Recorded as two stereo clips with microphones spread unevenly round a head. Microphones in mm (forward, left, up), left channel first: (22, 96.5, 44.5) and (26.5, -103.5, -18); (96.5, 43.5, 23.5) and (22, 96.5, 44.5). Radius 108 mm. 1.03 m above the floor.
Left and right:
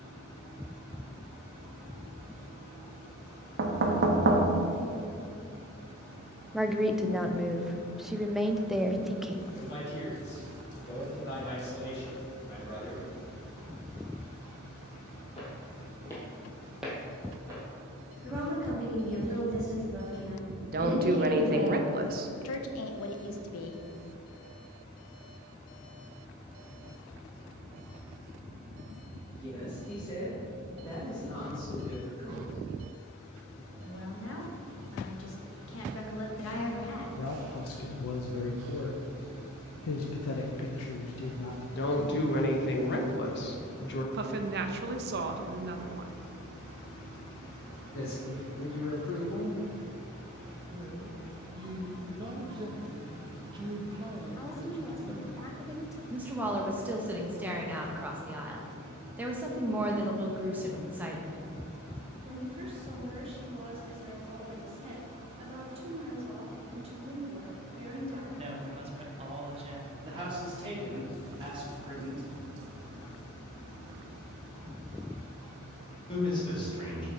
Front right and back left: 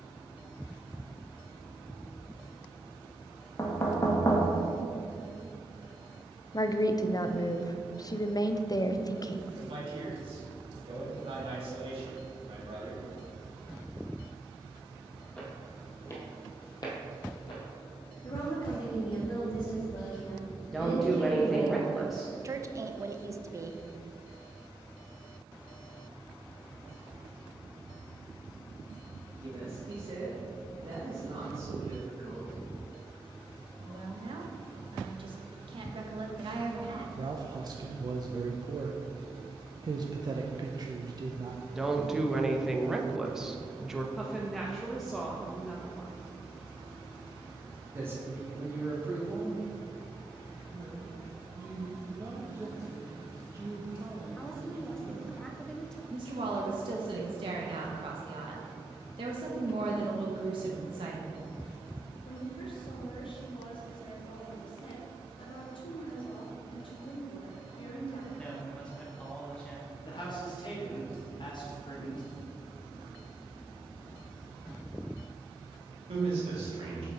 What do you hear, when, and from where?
3.6 s knocking: 90° right, 0.8 m
6.5 s a woman speaking: 10° right, 0.5 m
9.5 s a man speaking: 135° left, 1.9 m
15.4 s footsteps: 50° left, 2.0 m; by 17.6 s 10° right, 2 m
18.2 s a woman speaking: 5° right, 2.0 m
20.7 s a woman speaking: 120° right, 0.6 m
22.4 s a woman speaking: 85° left, 0.7 m
29.3 s a woman speaking: 165° left, 1.6 m
33.8 s a woman speaking: 125° left, 1.2 m
37.2 s a man speaking: 100° left, 0.6 m
41.7 s a woman speaking: 55° left, 1.0 m
44.1 s a woman speaking: 125° right, 0.5 m
47.9 s a man speaking: 75° left, 1.1 m
50.7 s a man speaking: 145° right, 0.8 m
54.4 s a woman speaking: straight ahead, 0.7 m
56.1 s a woman speaking: 165° right, 0.8 m
62.2 s a woman speaking: 30° right, 1.8 m
68.4 s a man speaking: 100° right, 1.0 m
70.0 s a man speaking: 35° right, 1.6 m
76.1 s a man speaking: 160° left, 1.8 m